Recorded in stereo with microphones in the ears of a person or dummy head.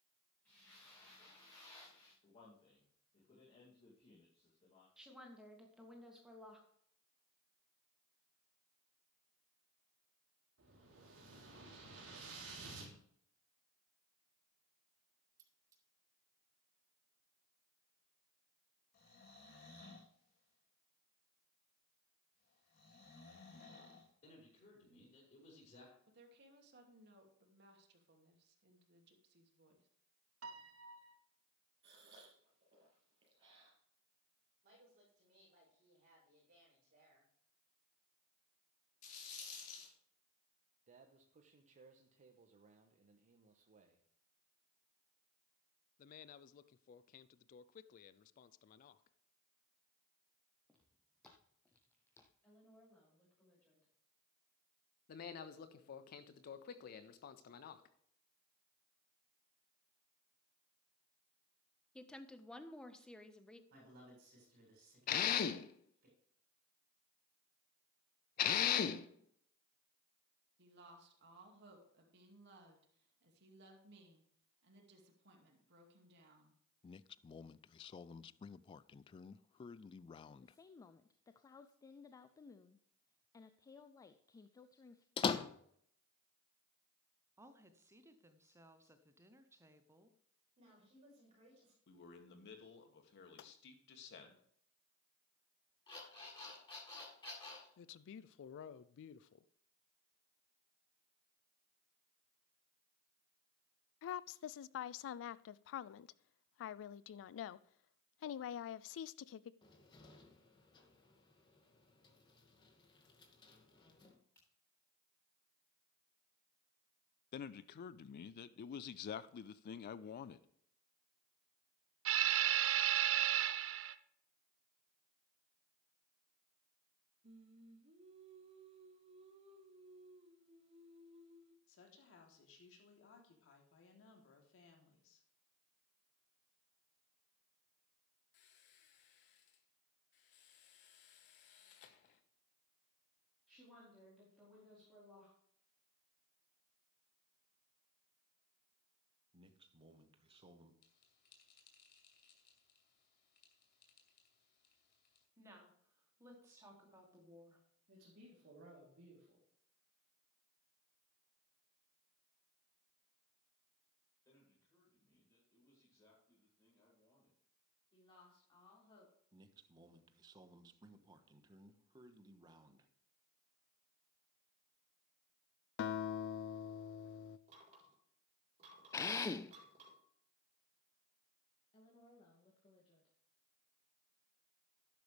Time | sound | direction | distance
0.5 | footsteps | 15° left (ahead or behind) | 6.5 m
2.2 | a man speaking | 35° left (ahead or behind) | 3 m
5.0 | a woman speaking | centre (ahead or behind) | 2.5 m
10.6 | an explosion | 75° right (ahead or behind) | 3 m
15.4 | cutlery clinking | 25° right (ahead or behind) | 2.5 m
18.9 | snoring | 55° left (ahead or behind) | 2.5 m
24.2 | a man speaking | 40° left (ahead or behind) | 5 m
26.1 | a woman speaking | 65° right (ahead or behind) | 2.5 m
30.4 | a piano | 85° right | 1.0 m
31.8 | a gasp | 30° right (ahead or behind) | 5.5 m
34.6 | a woman speaking | 45° right (ahead or behind) | 6.5 m
39.0 | a rattle | 45° left (ahead or behind) | 3 m
40.9 | a man speaking | 45° right (ahead or behind) | 0.9 m
46.0 | a man speaking | 45° left (ahead or behind) | 0.6 m
50.7 | footsteps | centre (ahead or behind) | 3.5 m
52.4 | a woman speaking | 15° left (ahead or behind) | 6.5 m
55.1 | a man speaking | 50° left (ahead or behind) | 1.1 m
62.0 | a woman speaking | centre (ahead or behind) | 1.2 m
63.7 | a man speaking | 50° right (ahead or behind) | 7 m
65.1 | a drill | 50° left (ahead or behind) | 1.1 m
70.6 | a woman speaking | 70° right (ahead or behind) | 2 m
76.8 | a man speaking | 30° left (ahead or behind) | 0.5 m
80.4 | a woman speaking | 25° left (ahead or behind) | 0.5 m
85.2 | a door slam | 30° left (ahead or behind) | 1.0 m
87.4 | a woman speaking | 15° right (ahead or behind) | 0.8 m
90.6 | a woman speaking | 35° right (ahead or behind) | 6 m
91.9 | a man speaking | 65° left (ahead or behind) | 2.5 m
93.4 | a gunshot | 70° left (ahead or behind) | 0.6 m
95.9 | an alarm clock | 30° left (ahead or behind) | 7.5 m
97.8 | a man speaking | 70° left (ahead or behind) | 0.6 m
104.0 | a woman speaking | 80° left | 0.5 m
109.6 | a cupboard door | 25° left (ahead or behind) | 2 m
114.3 | a finger snap | 20° left (ahead or behind) | 8.5 m
117.3 | a man speaking | 50° left (ahead or behind) | 0.7 m
122.0 | an alarm | 80° right | 0.6 m
127.2 | singing | 35° right (ahead or behind) | 1.2 m
131.7 | a woman speaking | 75° left (ahead or behind) | 3.5 m
138.3 | a squeak | 50° left (ahead or behind) | 0.9 m
143.5 | a woman speaking | centre (ahead or behind) | 4.5 m
149.3 | a man speaking | 25° right (ahead or behind) | 1.2 m
150.8 | a bell | 55° left (ahead or behind) | 2.5 m
155.4 | a woman speaking | 15° right (ahead or behind) | 2.5 m
157.9 | a man speaking | 55° right (ahead or behind) | 3.5 m
164.2 | a man speaking | 20° left (ahead or behind) | 8 m
167.9 | a woman speaking | 30° left (ahead or behind) | 5 m
169.3 | a man speaking | 25° right (ahead or behind) | 1.1 m
175.8 | a guitar | 70° left (ahead or behind) | 0.6 m
177.5 | knocking | 45° right (ahead or behind) | 4 m
178.9 | a drill | 15° left (ahead or behind) | 0.7 m
181.7 | a woman speaking | 30° left (ahead or behind) | 2.5 m